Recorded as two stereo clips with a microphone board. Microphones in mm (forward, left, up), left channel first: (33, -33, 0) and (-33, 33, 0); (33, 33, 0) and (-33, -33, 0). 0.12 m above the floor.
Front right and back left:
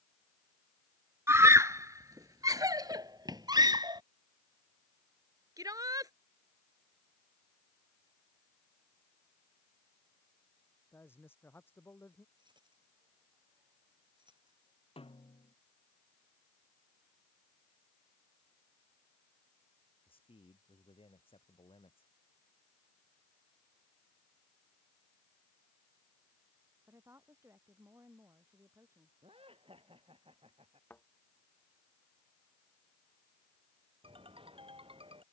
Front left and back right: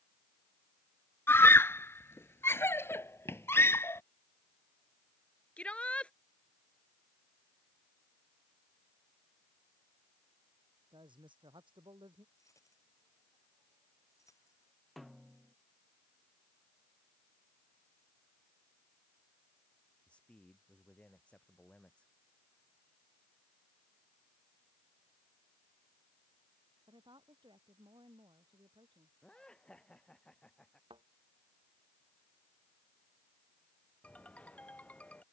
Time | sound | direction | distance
1.3 | a scream | 90° left | ?
5.6 | a shout | 115° left | ?
10.9 | a woman speaking | 110° right | ?
12.3 | keys jangling | 100° left | ?
15.0 | a snare drum | 45° right | ?
20.1 | a man speaking | 35° right | ?
26.9 | a woman speaking | 165° right | ?
29.2 | laughter | 125° left | ?
30.9 | a thud | 115° right | ?
34.0 | a ringtone | 120° left | ?